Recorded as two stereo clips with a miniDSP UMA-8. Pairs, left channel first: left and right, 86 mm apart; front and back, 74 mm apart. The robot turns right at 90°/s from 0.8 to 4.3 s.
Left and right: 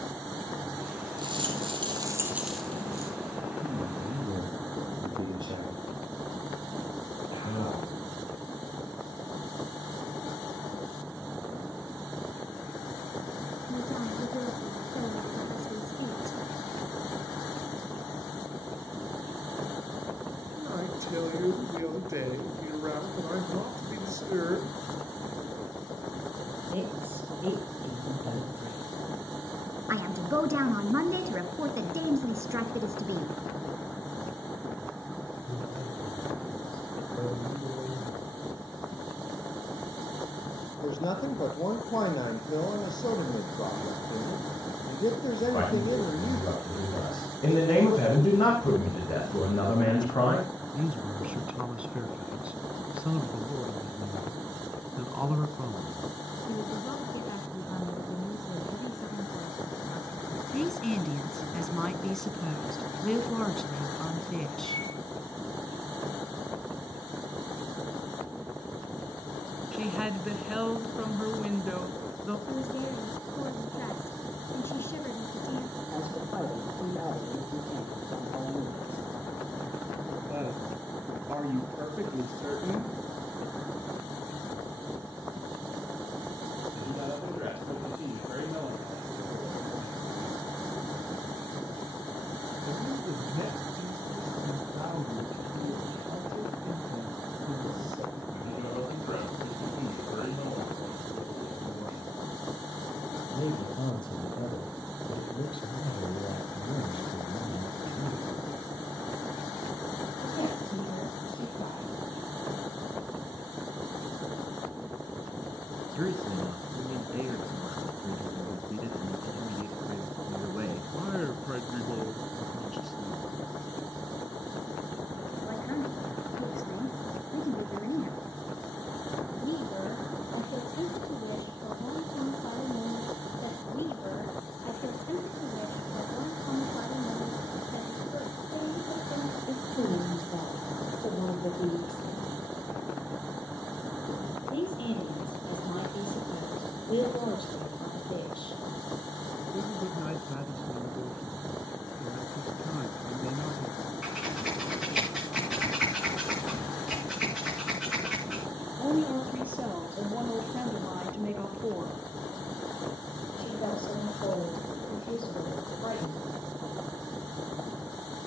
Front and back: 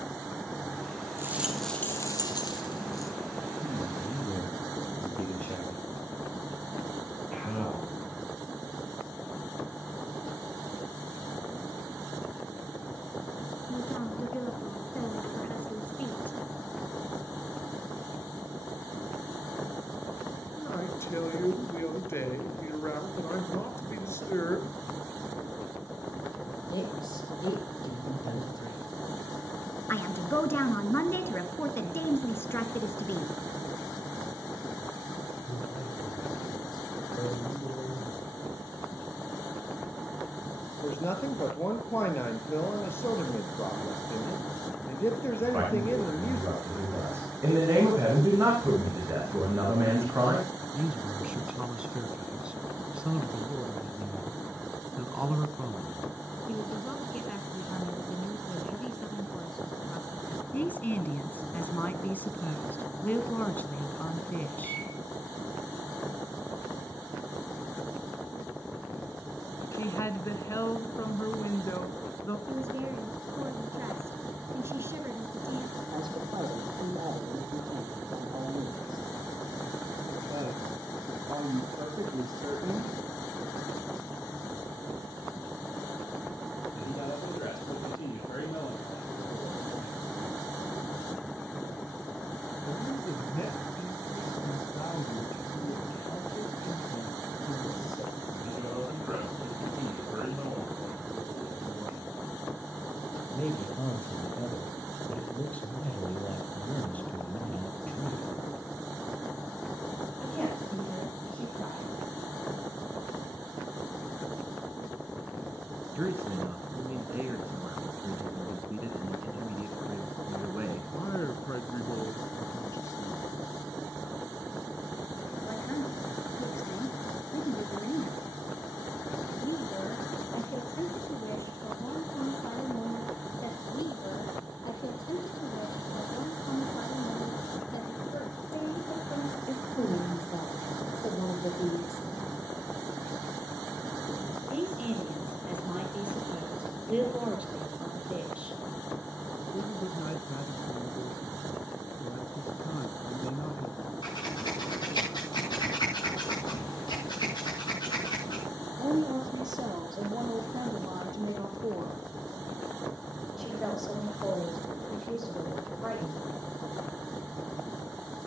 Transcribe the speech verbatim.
Go down on Monday to report the Damesley strike that is to be. There's nothing but one quinine pill and a soda mid drop left in it. And if there's anything in them, you got to do us. In the name of heaven, do not put me to death for another man's crime. These were Sir Thomas Fairfax, son of the Lord of that name, and Oliver Cromwell. He was resolved to get back to the army with the news that a heavy Southern force was crossing. These Indians, as might be supposed, live largely upon fish. She had beheld from her window the... He was very poorly dressed, and she shivered as the damp... As to fighting, come out of it if you can, by all means. But are you perfectly certain? Then he got up and dressed, but continued very melancholy. May be haunts of the other, but it looks mightily like yearns for a man or two. I can't see her, she cried. Curiously enough, only a day or so after the bridge had been completed and the intermediate crib cleared away. Fire, cried Gribaud unconsciously. Why, Colonel, he exclaimed, we can beat them anyhow. We were, I feel tempted to wish for one homicidal moment that we were, I feel tempted to wish for one homicidal moment that the first day they dress is fooling himself, said one of the thieves. These Indians, as might be supposed, live largely upon fish. Then the good knight bade his men go from him, for at this time I may not help you. Only our three selves and one old friend of mine to make up four. She felt suddenly cold, confused a little, frightened.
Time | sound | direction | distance
1.2 | a rattle | 125° right | 3.5 m
3.6 | a man speaking | 130° right | 2.5 m
7.3 | a man speaking | 85° left | 5 m
13.7 | a woman speaking | 55° left | 2 m
20.4 | a man speaking | 45° right | 3 m
26.7 | a woman speaking | 25° right | 5.5 m
29.9 | a woman speaking | 45° right | 1.9 m
35.4 | a man speaking | 15° left | 8 m
40.8 | a man speaking | 55° left | 3 m
45.4 | a man speaking | 125° left | 9.5 m
50.7 | a man speaking | 135° right | 1.2 m
56.5 | a woman speaking | 75° left | 1.4 m
60.5 | a woman speaking | 10° left | 1.1 m
64.6 | a microwave | 100° right | 4 m
69.7 | a woman speaking | 10° right | 1.3 m
72.5 | a woman speaking | 140° left | 1.6 m
75.9 | a man speaking | 175° right | 4.5 m
80.2 | a woman speaking | 155° right | 3 m
86.7 | a man speaking | 15° right | 5 m
92.7 | a man speaking | 45° right | 9.5 m
98.3 | a man speaking | 110° left | 9.5 m
103.2 | a man speaking | 70° left | 4.5 m
110.2 | a woman speaking | 85° left | 6 m
116.0 | a man speaking | 140° right | 1.5 m
121.0 | a man speaking | 5° right | 1.3 m
125.4 | a woman speaking | 40° left | 2.5 m
129.3 | a woman speaking | 50° left | 3.5 m
133.6 | a woman speaking | 25° left | 3.5 m
138.5 | a woman speaking | 50° left | 5 m
144.5 | a woman speaking | 110° left | 4.5 m
149.5 | a man speaking | 15° left | 1.3 m
154.0 | scissors | 5° right | 10 m
158.8 | a woman speaking | 160° right | 3 m
163.4 | a woman speaking | 95° left | 6 m